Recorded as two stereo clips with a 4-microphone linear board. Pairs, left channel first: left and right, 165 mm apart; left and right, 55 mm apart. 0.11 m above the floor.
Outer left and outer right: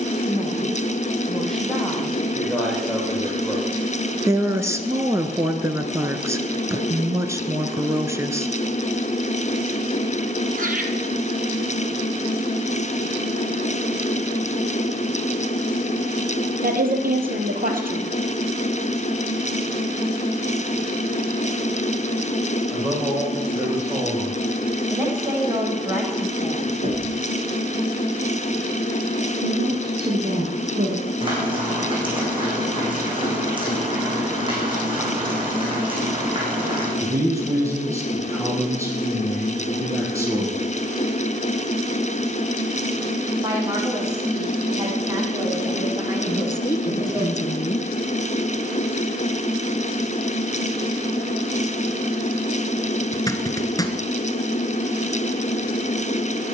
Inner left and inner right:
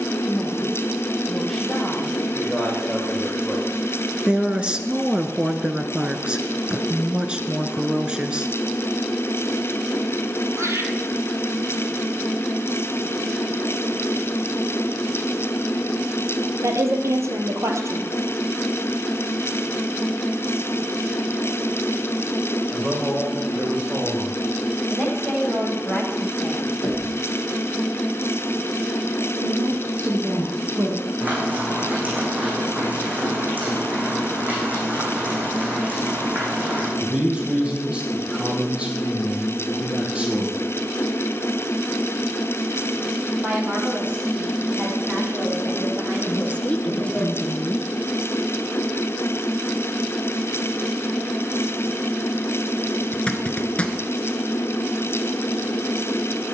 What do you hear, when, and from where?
0.3 s a woman speaking: 5° left (ahead or behind), 4.5 m
2.4 s a man speaking: 5° right (ahead or behind), 6.5 m
4.3 s a woman speaking: 15° right (ahead or behind), 1.1 m
10.6 s laughter: 55° right (ahead or behind), 2.5 m
16.6 s a woman speaking: 60° right (ahead or behind), 2 m
22.7 s a man speaking: 25° right (ahead or behind), 6.5 m
24.9 s a woman speaking: 15° right (ahead or behind), 9.5 m
26.8 s knocking: 55° right (ahead or behind), 5 m
29.4 s a woman speaking: 65° right (ahead or behind), 3 m
31.2 s frying: 30° right (ahead or behind), 6 m
37.0 s a man speaking: 20° right (ahead or behind), 4 m
43.4 s a woman speaking: 20° right (ahead or behind), 6.5 m
46.3 s a woman speaking: 25° left (ahead or behind), 1.6 m
53.1 s a zipper: 25° left (ahead or behind), 1.6 m